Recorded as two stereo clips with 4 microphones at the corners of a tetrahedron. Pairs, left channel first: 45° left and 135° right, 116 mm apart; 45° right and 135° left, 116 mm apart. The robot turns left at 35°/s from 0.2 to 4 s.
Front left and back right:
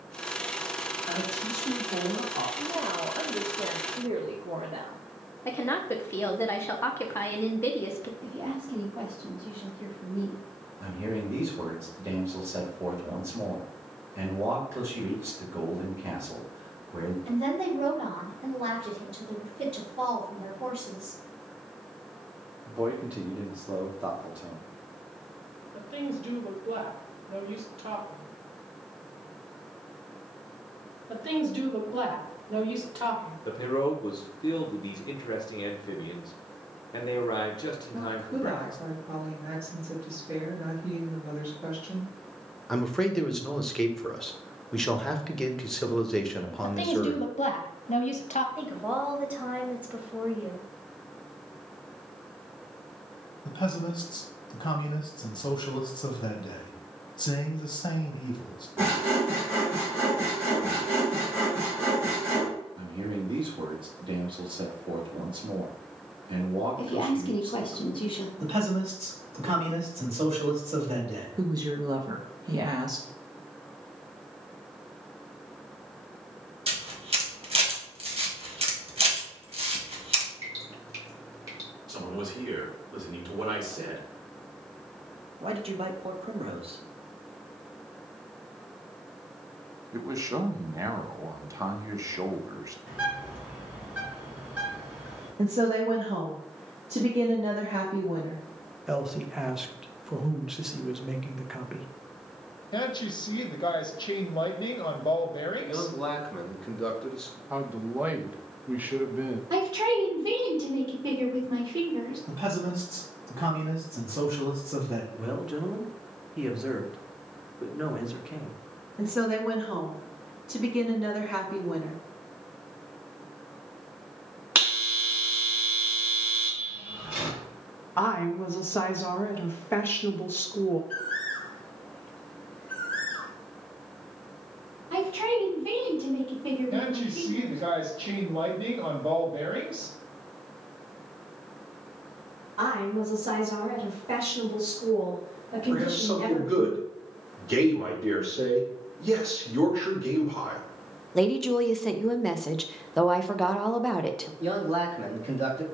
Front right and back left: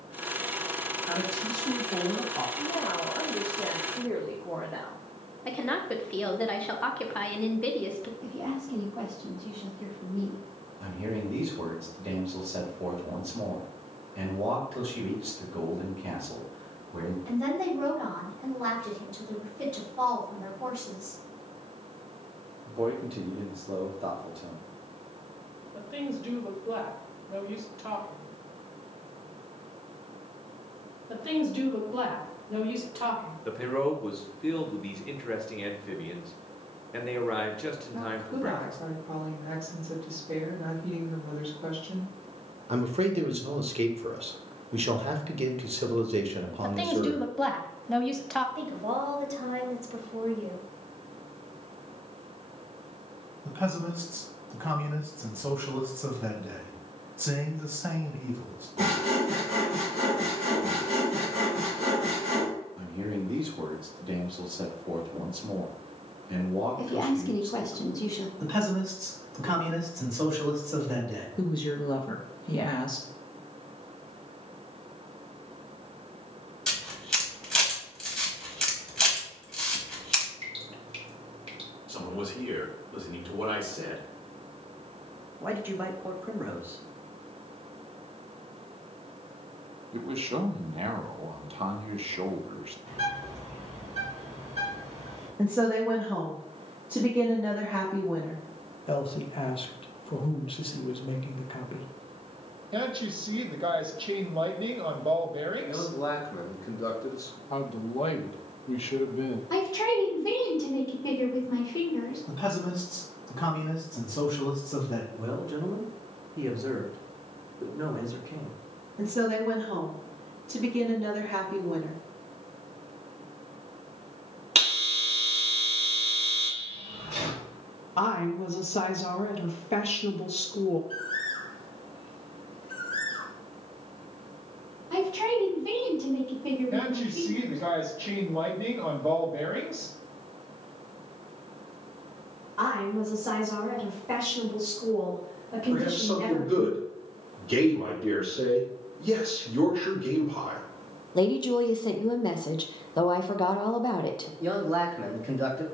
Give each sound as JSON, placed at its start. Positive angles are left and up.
{"t": 1.0, "sound": "a man speaking", "azimuth_deg": -75, "distance_m": 2.0}
{"t": 2.6, "sound": "a woman speaking", "azimuth_deg": -80, "distance_m": 0.9}
{"t": 5.5, "sound": "a woman speaking", "azimuth_deg": 10, "distance_m": 0.7}
{"t": 8.2, "sound": "a woman speaking", "azimuth_deg": -175, "distance_m": 1.7}
{"t": 10.8, "sound": "a man speaking", "azimuth_deg": 160, "distance_m": 1.4}
{"t": 17.2, "sound": "a woman speaking", "azimuth_deg": -170, "distance_m": 2.5}
{"t": 22.7, "sound": "a man speaking", "azimuth_deg": 150, "distance_m": 0.7}
{"t": 25.7, "sound": "a woman speaking", "azimuth_deg": -160, "distance_m": 1.7}
{"t": 31.1, "sound": "a woman speaking", "azimuth_deg": 175, "distance_m": 2.5}
{"t": 33.5, "sound": "a man speaking", "azimuth_deg": 35, "distance_m": 0.8}
{"t": 37.9, "sound": "a woman speaking", "azimuth_deg": 155, "distance_m": 2.5}
{"t": 42.7, "sound": "a man speaking", "azimuth_deg": 130, "distance_m": 0.7}
{"t": 46.6, "sound": "a woman speaking", "azimuth_deg": 40, "distance_m": 0.8}
{"t": 48.5, "sound": "a woman speaking", "azimuth_deg": 150, "distance_m": 1.2}
{"t": 53.5, "sound": "a man speaking", "azimuth_deg": 75, "distance_m": 0.9}
{"t": 58.8, "sound": "sawing", "azimuth_deg": 155, "distance_m": 1.7}
{"t": 62.8, "sound": "a man speaking", "azimuth_deg": 180, "distance_m": 1.4}
{"t": 66.8, "sound": "a woman speaking", "azimuth_deg": 10, "distance_m": 0.9}
{"t": 68.4, "sound": "a man speaking", "azimuth_deg": -165, "distance_m": 1.8}
{"t": 71.4, "sound": "a woman speaking", "azimuth_deg": -85, "distance_m": 0.6}
{"t": 76.7, "sound": "a camera shutter", "azimuth_deg": -130, "distance_m": 1.4}
{"t": 80.4, "sound": "dripping", "azimuth_deg": 165, "distance_m": 2.5}
{"t": 81.9, "sound": "a man speaking", "azimuth_deg": 175, "distance_m": 2.5}
{"t": 85.4, "sound": "a man speaking", "azimuth_deg": -155, "distance_m": 0.9}
{"t": 89.9, "sound": "a man speaking", "azimuth_deg": 165, "distance_m": 0.6}
{"t": 92.9, "sound": "a bird", "azimuth_deg": 155, "distance_m": 2.0}
{"t": 95.4, "sound": "a woman speaking", "azimuth_deg": -145, "distance_m": 0.9}
{"t": 98.9, "sound": "a man speaking", "azimuth_deg": -50, "distance_m": 0.6}
{"t": 102.7, "sound": "a woman speaking", "azimuth_deg": 95, "distance_m": 0.7}
{"t": 105.7, "sound": "a man speaking", "azimuth_deg": -35, "distance_m": 0.8}
{"t": 107.5, "sound": "a man speaking", "azimuth_deg": -60, "distance_m": 0.6}
{"t": 109.5, "sound": "a man speaking", "azimuth_deg": -90, "distance_m": 1.1}
{"t": 112.3, "sound": "a man speaking", "azimuth_deg": -75, "distance_m": 0.9}
{"t": 115.1, "sound": "a man speaking", "azimuth_deg": 150, "distance_m": 0.8}
{"t": 119.0, "sound": "a woman speaking", "azimuth_deg": 140, "distance_m": 1.4}
{"t": 124.5, "sound": "a bell", "azimuth_deg": 150, "distance_m": 1.8}
{"t": 128.0, "sound": "a woman speaking", "azimuth_deg": -25, "distance_m": 0.8}
{"t": 130.9, "sound": "a bird", "azimuth_deg": -30, "distance_m": 0.8}
{"t": 134.9, "sound": "a man speaking", "azimuth_deg": -170, "distance_m": 1.8}
{"t": 136.7, "sound": "a woman speaking", "azimuth_deg": -165, "distance_m": 1.2}
{"t": 142.6, "sound": "a woman speaking", "azimuth_deg": -165, "distance_m": 1.7}
{"t": 145.7, "sound": "a man speaking", "azimuth_deg": 165, "distance_m": 2.5}
{"t": 151.2, "sound": "a woman speaking", "azimuth_deg": -40, "distance_m": 0.5}
{"t": 154.4, "sound": "a man speaking", "azimuth_deg": -165, "distance_m": 2.5}